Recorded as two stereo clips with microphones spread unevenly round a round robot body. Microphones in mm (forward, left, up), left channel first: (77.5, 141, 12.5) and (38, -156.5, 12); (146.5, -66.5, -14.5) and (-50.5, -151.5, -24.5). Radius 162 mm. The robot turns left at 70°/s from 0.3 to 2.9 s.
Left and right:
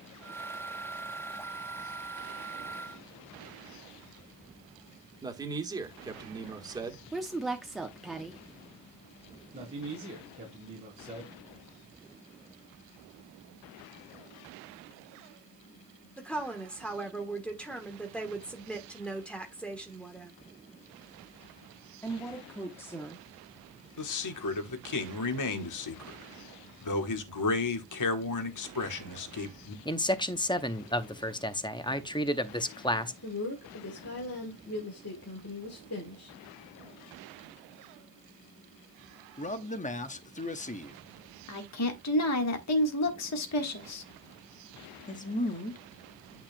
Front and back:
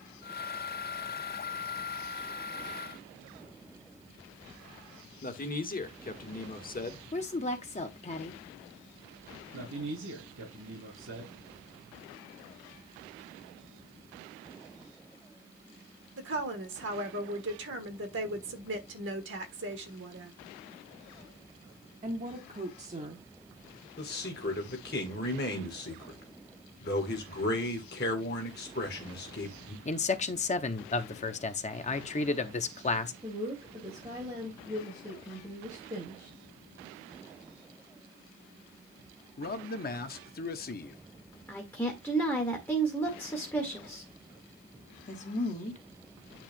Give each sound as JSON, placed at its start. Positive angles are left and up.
{"t": 5.2, "sound": "a man speaking", "azimuth_deg": -20, "distance_m": 1.5}
{"t": 7.1, "sound": "a woman speaking", "azimuth_deg": -10, "distance_m": 1.0}
{"t": 9.5, "sound": "a man speaking", "azimuth_deg": -170, "distance_m": 2.5}
{"t": 16.2, "sound": "a woman speaking", "azimuth_deg": 170, "distance_m": 1.3}
{"t": 22.0, "sound": "a woman speaking", "azimuth_deg": 160, "distance_m": 1.0}
{"t": 24.0, "sound": "a man speaking", "azimuth_deg": 80, "distance_m": 1.4}
{"t": 29.9, "sound": "a man speaking", "azimuth_deg": 20, "distance_m": 0.7}
{"t": 33.2, "sound": "a woman speaking", "azimuth_deg": 125, "distance_m": 2.0}
{"t": 39.4, "sound": "a man speaking", "azimuth_deg": 30, "distance_m": 0.8}
{"t": 41.5, "sound": "a woman speaking", "azimuth_deg": 105, "distance_m": 1.6}
{"t": 45.1, "sound": "a woman speaking", "azimuth_deg": 45, "distance_m": 1.2}